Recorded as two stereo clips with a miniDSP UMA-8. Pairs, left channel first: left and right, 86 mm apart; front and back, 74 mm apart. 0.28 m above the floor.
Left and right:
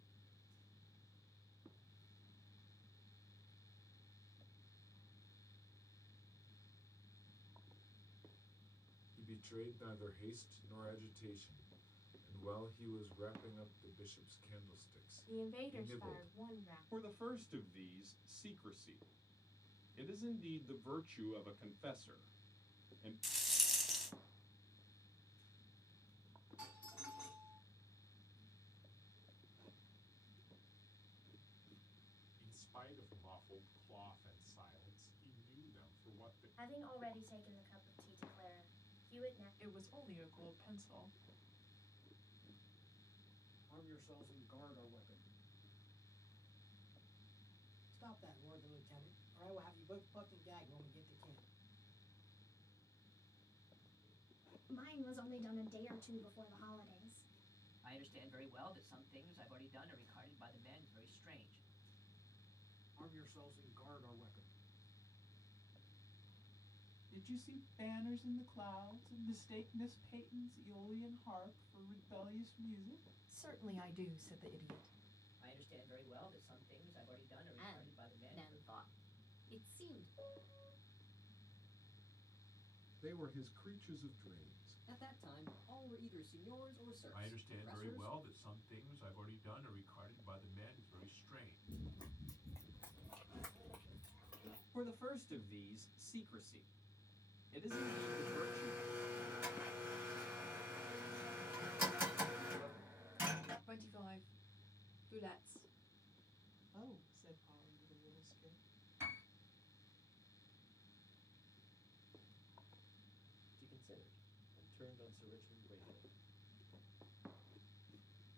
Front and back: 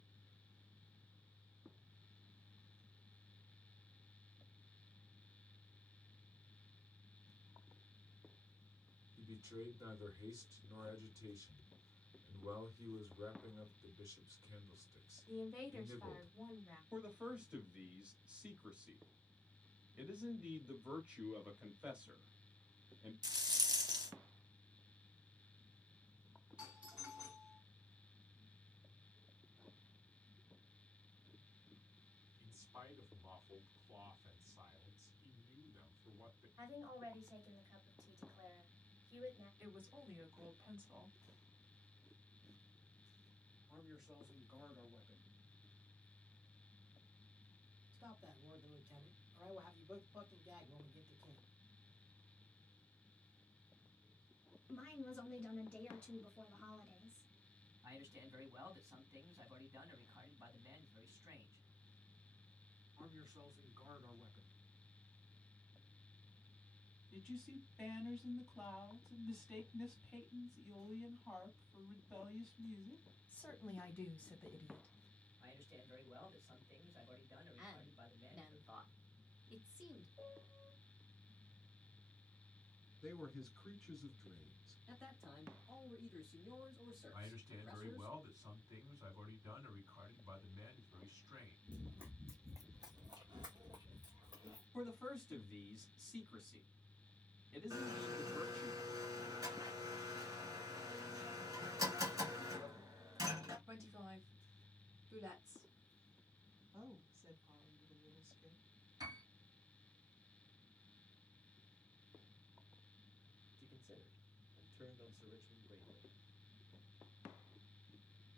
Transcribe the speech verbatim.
He betrayed neither haste nor agitation, and while he was wrapping up the bishop's candlesticks, the invaders fired one round. For the first of these, secrecy. It is indeed the virtue of a confessor, and in spite of muffled cloth and silence, he knew them for what they... Having already taken the cup of tea to Clara, Hewitt next... It was only a gold pencil. Arm yourselves and guard our weapon. Stop that, roared the lieutenant, or I will have you both bucked and gagged when we get to camp. Mine was only done a day or two before the holidays. I understand very well that some things I've already done are regarded by the men as very strange. Arm yourselves and guard our weapon. Did you see banners in the clouds and mistake Miss Peyton's Aeolian harp for rebellious music? Certainly I do, said the idiot. I understand very well that some things I've already done are regarded by the men. And thought. It seemed. They were his creatures of dreams. At that time, all were either signors or serfs. I understand very well that some things I've already done are regarded by the men as very strange. For the first of these, secrecy. It is indeed the virtue. Twenty-five. Bullets. Oh, said Polly with a little skip. He considered and turned on Sir Richmond gravely.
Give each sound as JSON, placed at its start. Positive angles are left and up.
{"t": 9.2, "sound": "a man speaking", "azimuth_deg": 155, "distance_m": 2.0}
{"t": 15.3, "sound": "a woman speaking", "azimuth_deg": 95, "distance_m": 1.0}
{"t": 16.9, "sound": "a man speaking", "azimuth_deg": -145, "distance_m": 0.9}
{"t": 23.2, "sound": "a rattle", "azimuth_deg": -175, "distance_m": 0.7}
{"t": 26.6, "sound": "a doorbell", "azimuth_deg": -145, "distance_m": 1.9}
{"t": 32.4, "sound": "a man speaking", "azimuth_deg": 165, "distance_m": 2.0}
{"t": 36.6, "sound": "a woman speaking", "azimuth_deg": 160, "distance_m": 2.5}
{"t": 39.6, "sound": "a woman speaking", "azimuth_deg": 165, "distance_m": 1.3}
{"t": 43.7, "sound": "a man speaking", "azimuth_deg": 100, "distance_m": 1.1}
{"t": 47.9, "sound": "a man speaking", "azimuth_deg": 125, "distance_m": 1.7}
{"t": 54.7, "sound": "a woman speaking", "azimuth_deg": 60, "distance_m": 1.4}
{"t": 57.8, "sound": "a man speaking", "azimuth_deg": -165, "distance_m": 2.0}
{"t": 63.0, "sound": "a man speaking", "azimuth_deg": 165, "distance_m": 2.5}
{"t": 67.1, "sound": "a woman speaking", "azimuth_deg": 85, "distance_m": 1.8}
{"t": 73.3, "sound": "a woman speaking", "azimuth_deg": -35, "distance_m": 1.2}
{"t": 75.4, "sound": "a man speaking", "azimuth_deg": 145, "distance_m": 2.0}
{"t": 77.6, "sound": "a woman speaking", "azimuth_deg": 125, "distance_m": 0.9}
{"t": 80.2, "sound": "a piano", "azimuth_deg": 110, "distance_m": 1.8}
{"t": 83.0, "sound": "a man speaking", "azimuth_deg": -80, "distance_m": 1.2}
{"t": 84.9, "sound": "a man speaking", "azimuth_deg": 90, "distance_m": 1.4}
{"t": 87.1, "sound": "a man speaking", "azimuth_deg": 150, "distance_m": 2.5}
{"t": 91.7, "sound": "running footsteps", "azimuth_deg": 105, "distance_m": 0.9}
{"t": 94.7, "sound": "a man speaking", "azimuth_deg": 85, "distance_m": 1.8}
{"t": 97.7, "sound": "a blender", "azimuth_deg": -155, "distance_m": 1.9}
{"t": 103.7, "sound": "a woman speaking", "azimuth_deg": 155, "distance_m": 1.8}
{"t": 106.7, "sound": "a woman speaking", "azimuth_deg": -155, "distance_m": 1.8}
{"t": 109.0, "sound": "a piano", "azimuth_deg": -150, "distance_m": 1.8}
{"t": 113.6, "sound": "a man speaking", "azimuth_deg": 145, "distance_m": 1.5}